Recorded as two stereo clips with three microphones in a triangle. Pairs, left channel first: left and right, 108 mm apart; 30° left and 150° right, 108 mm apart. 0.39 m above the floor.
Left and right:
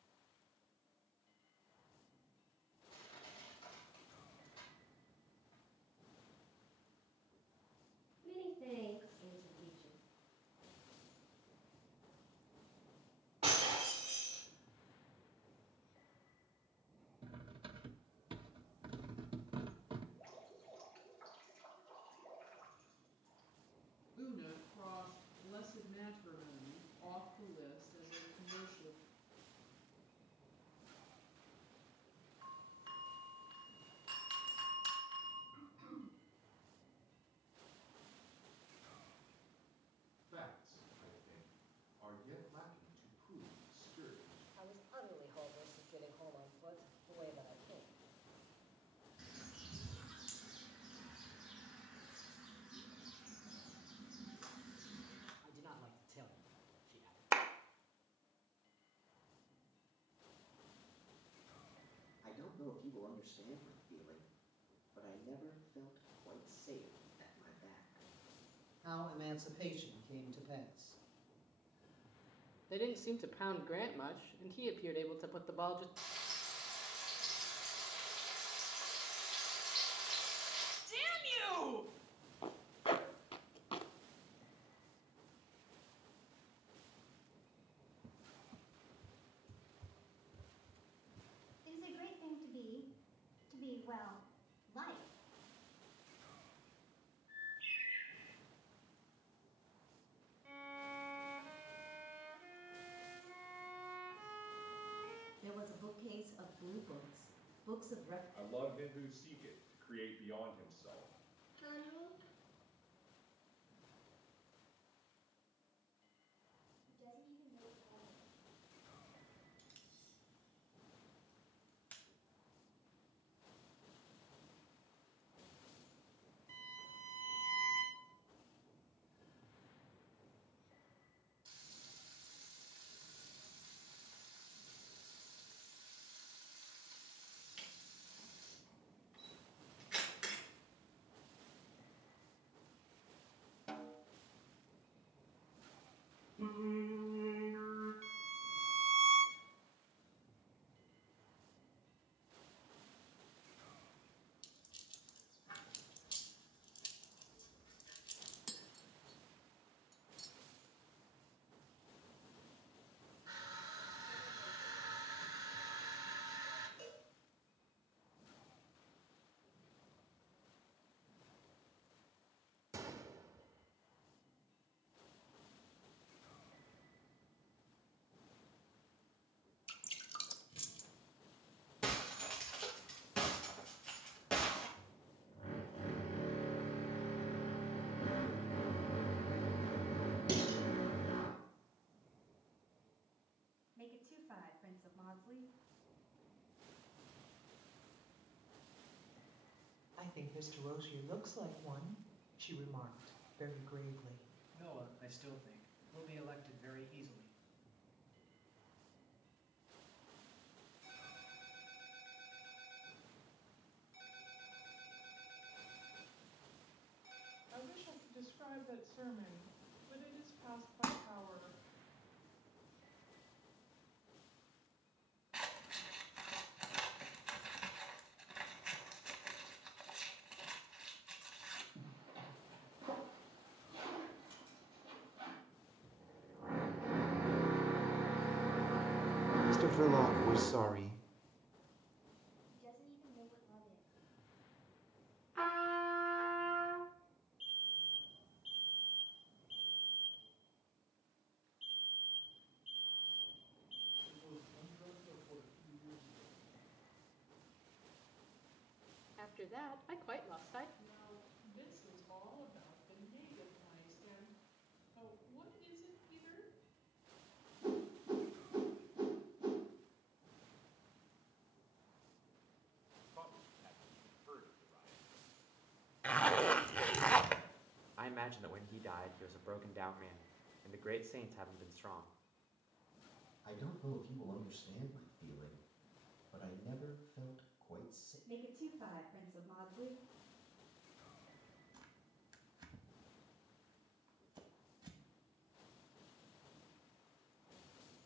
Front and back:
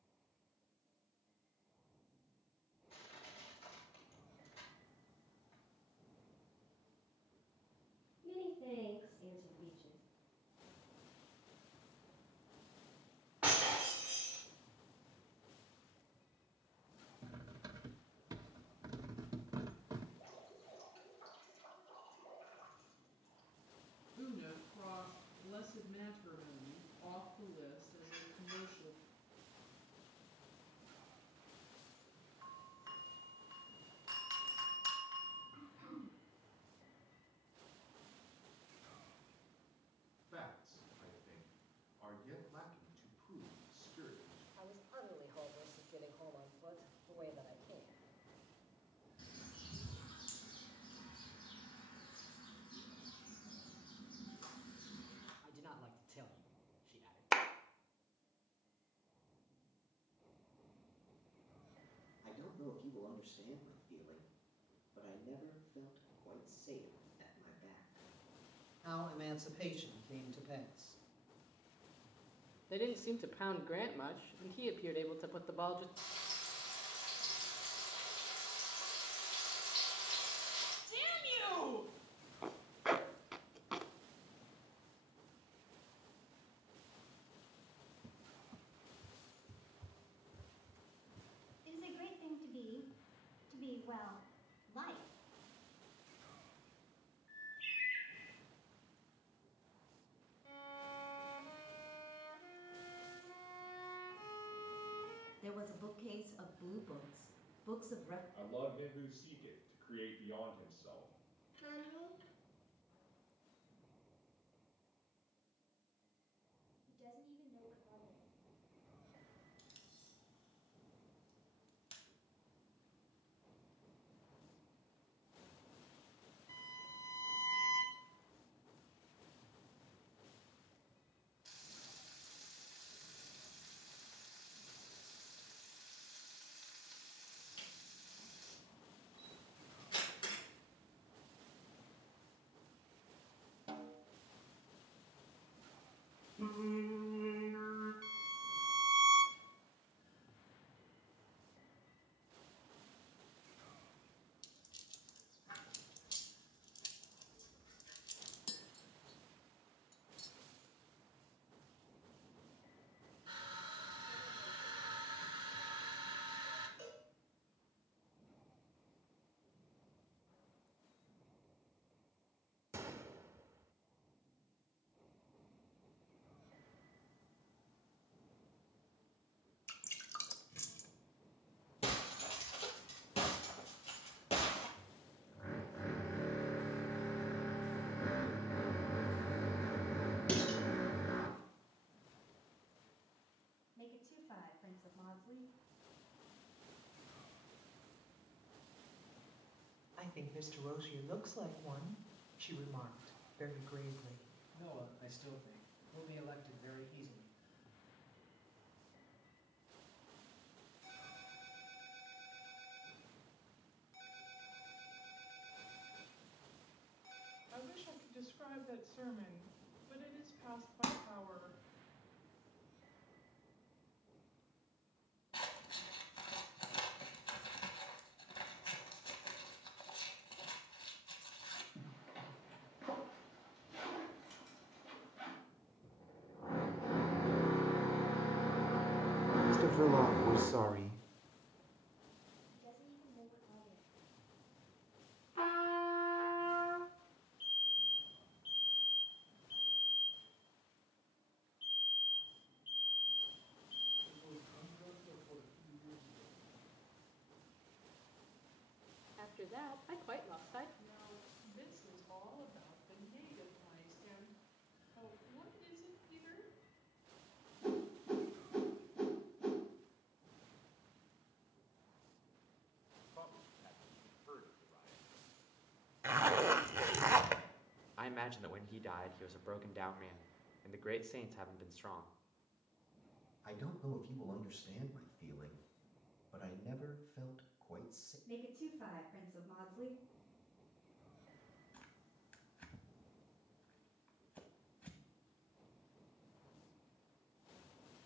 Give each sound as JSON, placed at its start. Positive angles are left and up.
{"t": 2.9, "sound": "crushing", "azimuth_deg": 55, "distance_m": 4.0}
{"t": 8.2, "sound": "a woman speaking", "azimuth_deg": 0, "distance_m": 4.0}
{"t": 13.4, "sound": "breaking glass", "azimuth_deg": -75, "distance_m": 6.5}
{"t": 17.2, "sound": "cutlery clinking", "azimuth_deg": -105, "distance_m": 0.6}
{"t": 20.1, "sound": "dripping", "azimuth_deg": 10, "distance_m": 5.5}
{"t": 24.2, "sound": "a woman speaking", "azimuth_deg": 45, "distance_m": 5.5}
{"t": 28.0, "sound": "a squeak", "azimuth_deg": -80, "distance_m": 6.0}
{"t": 32.4, "sound": "a doorbell", "azimuth_deg": -100, "distance_m": 3.0}
{"t": 35.5, "sound": "throat clearing", "azimuth_deg": -90, "distance_m": 2.5}
{"t": 40.3, "sound": "a man speaking", "azimuth_deg": -65, "distance_m": 5.0}
{"t": 44.6, "sound": "a man speaking", "azimuth_deg": -100, "distance_m": 1.5}
{"t": 49.2, "sound": "a bird", "azimuth_deg": -10, "distance_m": 2.5}
{"t": 55.4, "sound": "a man speaking", "azimuth_deg": -75, "distance_m": 1.3}
{"t": 57.3, "sound": "a clap", "azimuth_deg": -55, "distance_m": 0.9}
{"t": 62.2, "sound": "a man speaking", "azimuth_deg": 25, "distance_m": 6.5}
{"t": 68.8, "sound": "a man speaking", "azimuth_deg": -70, "distance_m": 2.0}
{"t": 72.7, "sound": "a man speaking", "azimuth_deg": 70, "distance_m": 0.9}
{"t": 76.0, "sound": "frying", "azimuth_deg": -5, "distance_m": 6.0}
{"t": 80.9, "sound": "a shout", "azimuth_deg": 0, "distance_m": 1.7}
{"t": 82.4, "sound": "a zipper", "azimuth_deg": 125, "distance_m": 0.6}
{"t": 88.0, "sound": "a cupboard door", "azimuth_deg": -90, "distance_m": 0.5}
{"t": 91.7, "sound": "a woman speaking", "azimuth_deg": 45, "distance_m": 3.0}
{"t": 97.3, "sound": "a bird", "azimuth_deg": -65, "distance_m": 5.5}
{"t": 100.5, "sound": "a violin", "azimuth_deg": -15, "distance_m": 1.2}
{"t": 105.4, "sound": "a woman speaking", "azimuth_deg": -45, "distance_m": 3.0}
{"t": 108.3, "sound": "a man speaking", "azimuth_deg": 0, "distance_m": 6.0}
{"t": 111.5, "sound": "a child speaking", "azimuth_deg": 50, "distance_m": 2.5}
{"t": 116.9, "sound": "a woman speaking", "azimuth_deg": -65, "distance_m": 6.0}
{"t": 119.6, "sound": "tape being pulled", "azimuth_deg": 15, "distance_m": 1.7}
{"t": 126.5, "sound": "a violin", "azimuth_deg": 65, "distance_m": 1.6}
{"t": 131.4, "sound": "frying", "azimuth_deg": -60, "distance_m": 2.5}
{"t": 137.6, "sound": "a camera shutter", "azimuth_deg": -10, "distance_m": 5.0}
{"t": 143.7, "sound": "a snare drum", "azimuth_deg": 175, "distance_m": 0.5}
{"t": 146.4, "sound": "singing", "azimuth_deg": -70, "distance_m": 4.0}
{"t": 148.0, "sound": "a violin", "azimuth_deg": -95, "distance_m": 0.7}
{"t": 154.4, "sound": "a rattle", "azimuth_deg": 65, "distance_m": 0.9}
{"t": 158.5, "sound": "tapping", "azimuth_deg": 0, "distance_m": 0.9}
{"t": 163.3, "sound": "crushing", "azimuth_deg": -125, "distance_m": 1.6}
{"t": 166.8, "sound": "a cowbell", "azimuth_deg": -85, "distance_m": 4.5}
{"t": 172.7, "sound": "a gunshot", "azimuth_deg": -110, "distance_m": 0.5}
{"t": 179.7, "sound": "dripping", "azimuth_deg": 90, "distance_m": 0.7}
{"t": 181.8, "sound": "breaking glass", "azimuth_deg": 5, "distance_m": 5.0}
{"t": 184.8, "sound": "a drill", "azimuth_deg": 95, "distance_m": 1.9}
{"t": 190.3, "sound": "dishes clattering", "azimuth_deg": -45, "distance_m": 3.5}
{"t": 193.8, "sound": "a woman speaking", "azimuth_deg": -20, "distance_m": 3.0}
{"t": 200.0, "sound": "a woman speaking", "azimuth_deg": -75, "distance_m": 1.9}
{"t": 204.5, "sound": "a man speaking", "azimuth_deg": -15, "distance_m": 2.5}
{"t": 210.8, "sound": "a ringtone", "azimuth_deg": -30, "distance_m": 1.8}
{"t": 217.5, "sound": "a woman speaking", "azimuth_deg": -70, "distance_m": 2.0}
{"t": 220.8, "sound": "crumpling", "azimuth_deg": 25, "distance_m": 1.1}
{"t": 225.3, "sound": "scissors", "azimuth_deg": -10, "distance_m": 1.1}
{"t": 231.8, "sound": "a zipper", "azimuth_deg": -60, "distance_m": 6.0}
{"t": 235.8, "sound": "a drill", "azimuth_deg": -25, "distance_m": 5.0}
{"t": 239.4, "sound": "a man speaking", "azimuth_deg": 175, "distance_m": 0.8}
{"t": 242.5, "sound": "a woman speaking", "azimuth_deg": 10, "distance_m": 3.5}
{"t": 245.3, "sound": "a trumpet", "azimuth_deg": 10, "distance_m": 3.5}
{"t": 247.4, "sound": "a fire alarm", "azimuth_deg": -10, "distance_m": 6.5}
{"t": 254.1, "sound": "a man speaking", "azimuth_deg": -40, "distance_m": 2.5}
{"t": 259.2, "sound": "a woman speaking", "azimuth_deg": 175, "distance_m": 0.8}
{"t": 260.8, "sound": "a woman speaking", "azimuth_deg": 70, "distance_m": 3.0}
{"t": 267.6, "sound": "a whoosh", "azimuth_deg": -50, "distance_m": 2.5}
{"t": 272.9, "sound": "a man speaking", "azimuth_deg": -30, "distance_m": 1.3}
{"t": 276.0, "sound": "a zipper", "azimuth_deg": 160, "distance_m": 0.5}
{"t": 278.0, "sound": "a man speaking", "azimuth_deg": -50, "distance_m": 0.9}
{"t": 283.4, "sound": "a man speaking", "azimuth_deg": 90, "distance_m": 2.5}
{"t": 288.3, "sound": "a woman speaking", "azimuth_deg": -55, "distance_m": 7.0}
{"t": 291.7, "sound": "tearing paper", "azimuth_deg": -45, "distance_m": 1.2}